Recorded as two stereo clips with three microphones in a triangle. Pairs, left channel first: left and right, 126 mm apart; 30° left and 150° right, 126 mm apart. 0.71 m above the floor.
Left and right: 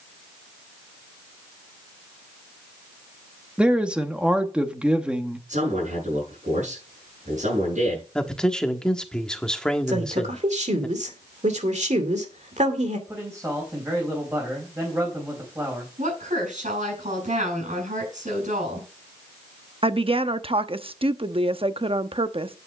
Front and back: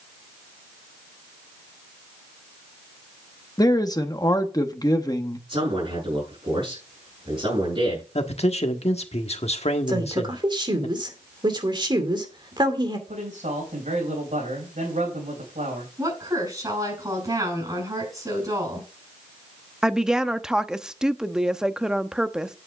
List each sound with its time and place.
3.6 s a man speaking: 15° right, 1.3 m
5.5 s a man speaking: 100° right, 7 m
8.2 s a man speaking: 5° left, 1.4 m
9.9 s a woman speaking: 100° right, 2.5 m
13.1 s a man speaking: 155° right, 4 m
16.0 s a woman speaking: 90° right, 6.5 m
19.8 s a woman speaking: 65° right, 0.7 m